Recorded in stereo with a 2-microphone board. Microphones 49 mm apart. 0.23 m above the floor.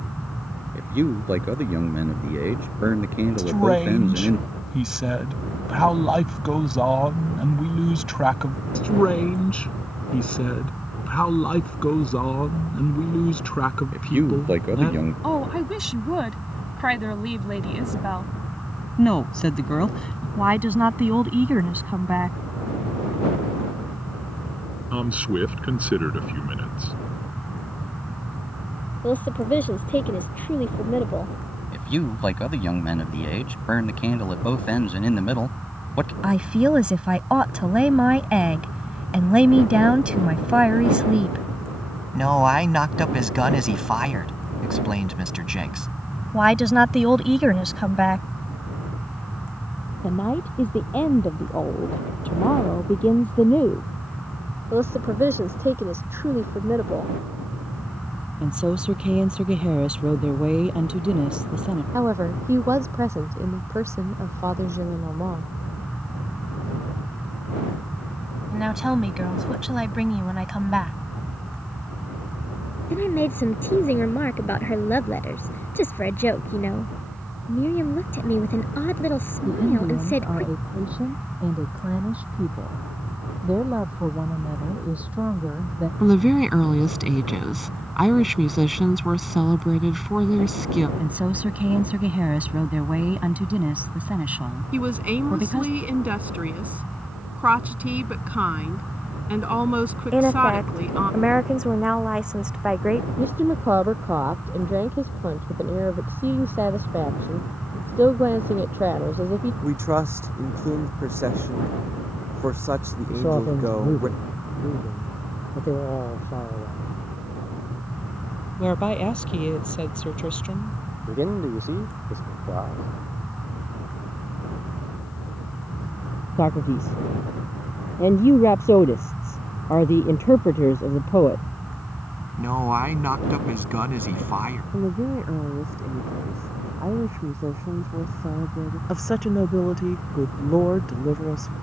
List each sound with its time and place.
0.8 s a man speaking: 50° right (ahead or behind)
3.4 s a man speaking: 15° right (ahead or behind)
8.8 s a man speaking: 25° left (ahead or behind)
13.9 s a man speaking: 40° right (ahead or behind)
15.2 s a woman speaking: 10° right (ahead or behind)
19.0 s a woman speaking: 20° left (ahead or behind)
20.4 s a woman speaking: 40° right (ahead or behind)
24.9 s a man speaking: 35° right (ahead or behind)
29.0 s a woman speaking: 35° left (ahead or behind)
31.7 s a man speaking: 30° left (ahead or behind)
36.2 s a woman speaking: 25° right (ahead or behind)
42.1 s a man speaking: 15° right (ahead or behind)
46.3 s a woman speaking: 5° right (ahead or behind)
50.0 s a woman speaking: 35° left (ahead or behind)
54.7 s a woman speaking: 60° right (ahead or behind)
58.4 s a woman speaking: 20° right (ahead or behind)
61.9 s a woman speaking: 80° right
68.5 s a woman speaking: 10° right (ahead or behind)
72.9 s a woman speaking: 45° left (ahead or behind)
79.5 s a woman speaking: 30° right (ahead or behind)
86.0 s a woman speaking: 5° right (ahead or behind)
91.0 s a woman speaking: 35° right (ahead or behind)
94.7 s a woman speaking: 35° right (ahead or behind)
100.1 s a woman speaking: 20° right (ahead or behind)
103.2 s a woman speaking: 50° right (ahead or behind)
109.6 s a man speaking: 65° right (ahead or behind)
113.1 s a man speaking: 60° left (ahead or behind)
118.6 s a woman speaking: 25° left (ahead or behind)
121.1 s a man speaking: 75° right (ahead or behind)
126.4 s a man speaking: 75° left (ahead or behind)
132.4 s a man speaking: 50° right (ahead or behind)
134.7 s a woman speaking: 70° right (ahead or behind)
138.9 s a woman speaking: 5° left (ahead or behind)